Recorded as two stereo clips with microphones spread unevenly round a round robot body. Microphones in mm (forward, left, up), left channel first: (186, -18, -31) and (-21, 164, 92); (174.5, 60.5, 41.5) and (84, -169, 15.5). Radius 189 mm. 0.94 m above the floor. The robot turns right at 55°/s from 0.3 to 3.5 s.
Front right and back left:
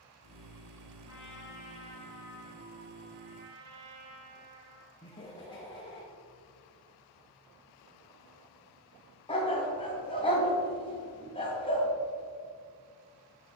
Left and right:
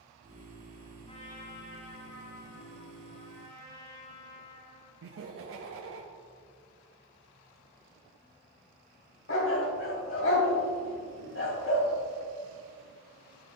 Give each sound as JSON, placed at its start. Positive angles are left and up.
{"t": 1.1, "sound": "a trumpet", "azimuth_deg": 0, "distance_m": 2.0}
{"t": 5.0, "sound": "laughter", "azimuth_deg": -100, "distance_m": 0.7}
{"t": 9.3, "sound": "a dog barking", "azimuth_deg": 35, "distance_m": 2.5}